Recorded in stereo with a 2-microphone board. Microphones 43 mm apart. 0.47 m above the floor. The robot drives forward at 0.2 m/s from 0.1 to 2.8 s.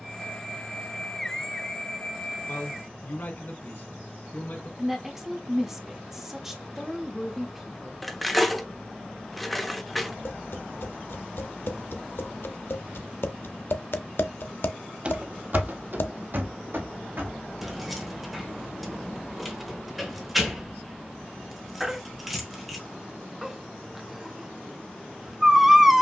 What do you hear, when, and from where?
2.5 s a man speaking: 50° left (ahead or behind), 1.9 m
4.8 s a woman speaking: 10° right (ahead or behind), 0.8 m
8.0 s cutlery clinking: centre (ahead or behind), 0.6 m
10.2 s tapping: 65° left (ahead or behind), 0.5 m
15.1 s running footsteps: 30° right (ahead or behind), 0.5 m; by 17.4 s 65° right (ahead or behind), 1.5 m
17.6 s keys jangling: 5° right (ahead or behind), 1.1 m
21.8 s a baby crying: 10° right (ahead or behind), 0.6 m